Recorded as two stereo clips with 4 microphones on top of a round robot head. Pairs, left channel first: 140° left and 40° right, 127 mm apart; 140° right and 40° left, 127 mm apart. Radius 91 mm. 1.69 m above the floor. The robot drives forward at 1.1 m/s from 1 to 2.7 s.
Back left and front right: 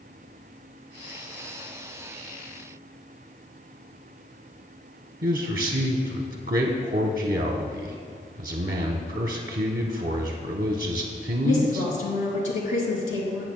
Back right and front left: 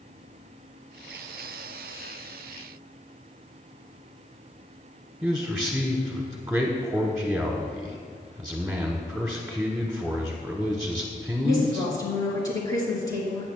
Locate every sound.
5.2 s a man speaking: 50° right, 0.8 m
11.4 s a woman speaking: 155° left, 3 m